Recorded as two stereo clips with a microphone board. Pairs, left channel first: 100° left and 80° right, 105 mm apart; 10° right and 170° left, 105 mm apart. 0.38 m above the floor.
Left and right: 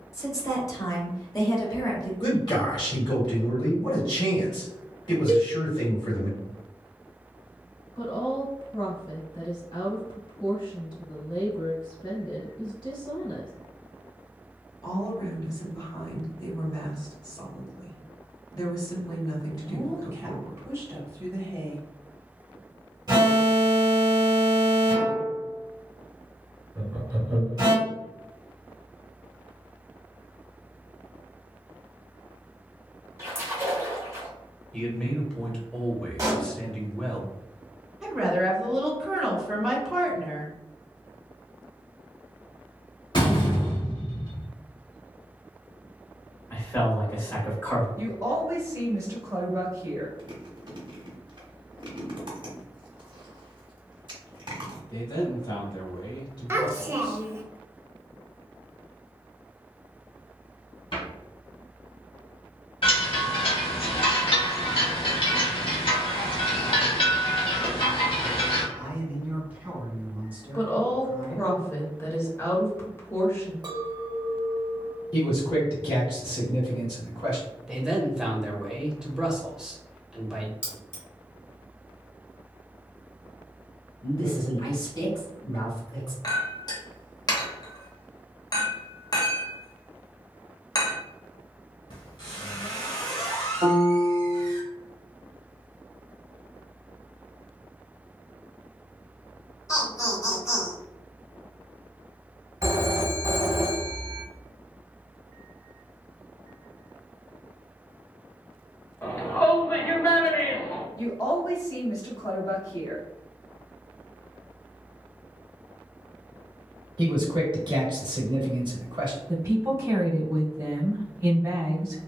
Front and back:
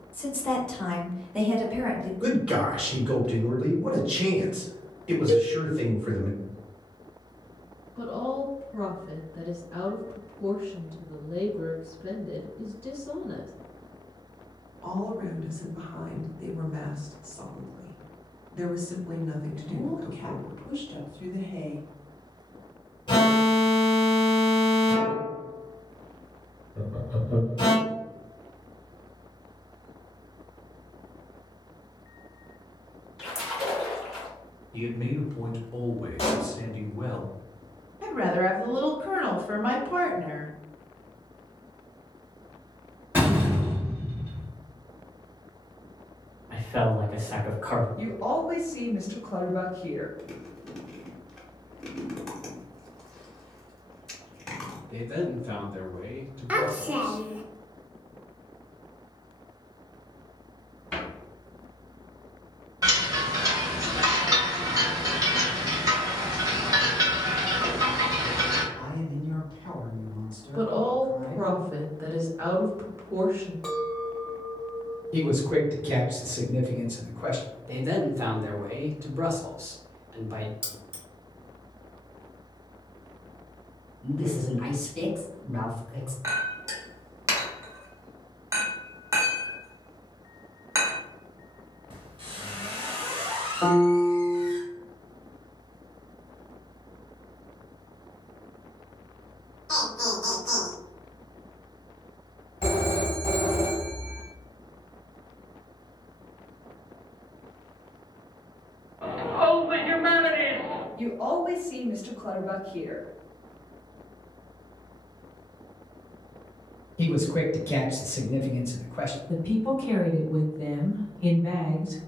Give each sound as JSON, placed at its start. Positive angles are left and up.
{"t": 0.1, "sound": "a woman speaking", "azimuth_deg": 50, "distance_m": 1.2}
{"t": 2.2, "sound": "a man speaking", "azimuth_deg": 95, "distance_m": 1.8}
{"t": 5.3, "sound": "a cowbell", "azimuth_deg": 135, "distance_m": 0.8}
{"t": 8.0, "sound": "a woman speaking", "azimuth_deg": 110, "distance_m": 2.0}
{"t": 14.8, "sound": "a woman speaking", "azimuth_deg": 95, "distance_m": 1.6}
{"t": 19.5, "sound": "a woman speaking", "azimuth_deg": -30, "distance_m": 1.7}
{"t": 23.1, "sound": "an alarm", "azimuth_deg": -40, "distance_m": 1.3}
{"t": 26.8, "sound": "laughter", "azimuth_deg": -130, "distance_m": 1.4}
{"t": 33.2, "sound": "a splash", "azimuth_deg": -110, "distance_m": 1.3}
{"t": 34.7, "sound": "a man speaking", "azimuth_deg": 25, "distance_m": 1.0}
{"t": 36.2, "sound": "a pop", "azimuth_deg": -20, "distance_m": 0.9}
{"t": 38.0, "sound": "a woman speaking", "azimuth_deg": -160, "distance_m": 0.8}
{"t": 43.1, "sound": "a door slam", "azimuth_deg": 105, "distance_m": 1.4}
{"t": 46.5, "sound": "a man speaking", "azimuth_deg": 125, "distance_m": 1.4}
{"t": 48.0, "sound": "a woman speaking", "azimuth_deg": -50, "distance_m": 1.1}
{"t": 50.2, "sound": "chewing", "azimuth_deg": -95, "distance_m": 1.0}
{"t": 54.9, "sound": "a man speaking", "azimuth_deg": 110, "distance_m": 1.8}
{"t": 56.5, "sound": "a child speaking", "azimuth_deg": -120, "distance_m": 0.6}
{"t": 60.9, "sound": "a cupboard door", "azimuth_deg": 70, "distance_m": 1.6}
{"t": 62.8, "sound": "a chime", "azimuth_deg": 120, "distance_m": 0.9}
{"t": 68.8, "sound": "a man speaking", "azimuth_deg": -15, "distance_m": 1.4}
{"t": 70.5, "sound": "a woman speaking", "azimuth_deg": 130, "distance_m": 0.9}
{"t": 73.6, "sound": "a clink", "azimuth_deg": -95, "distance_m": 0.5}
{"t": 75.1, "sound": "a man speaking", "azimuth_deg": 110, "distance_m": 1.7}
{"t": 77.7, "sound": "a man speaking", "azimuth_deg": -155, "distance_m": 0.8}
{"t": 80.6, "sound": "keys jangling", "azimuth_deg": 135, "distance_m": 1.3}
{"t": 84.0, "sound": "a man speaking", "azimuth_deg": 75, "distance_m": 1.9}
{"t": 86.2, "sound": "a clink", "azimuth_deg": 125, "distance_m": 0.8}
{"t": 91.9, "sound": "a squeak", "azimuth_deg": 140, "distance_m": 1.6}
{"t": 93.6, "sound": "a piano", "azimuth_deg": -105, "distance_m": 0.8}
{"t": 99.7, "sound": "laughter", "azimuth_deg": 70, "distance_m": 1.6}
{"t": 102.6, "sound": "a phone ringing", "azimuth_deg": -30, "distance_m": 1.4}
{"t": 109.0, "sound": "a shout", "azimuth_deg": 110, "distance_m": 1.0}
{"t": 111.0, "sound": "a woman speaking", "azimuth_deg": 110, "distance_m": 1.6}
{"t": 117.0, "sound": "a man speaking", "azimuth_deg": -70, "distance_m": 1.2}
{"t": 119.3, "sound": "a woman speaking", "azimuth_deg": -65, "distance_m": 1.5}